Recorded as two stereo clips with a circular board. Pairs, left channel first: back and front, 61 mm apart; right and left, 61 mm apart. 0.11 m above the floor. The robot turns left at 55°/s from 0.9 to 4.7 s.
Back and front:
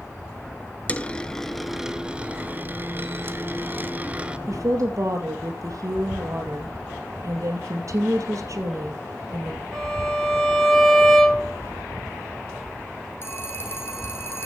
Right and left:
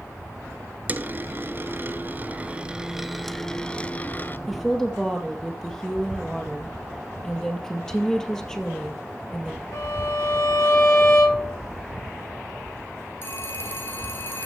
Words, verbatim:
He filled a bottle with the healing water, and then continued his journey in the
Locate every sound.
0.9 s a dropped coin: 130° left, 0.8 m; by 4.4 s 65° right, 0.8 m
4.5 s a woman speaking: straight ahead, 2.5 m; by 9.6 s 10° right, 2.5 m
9.7 s a violin: 95° right, 8 m
13.2 s a phone ringing: 135° right, 3.5 m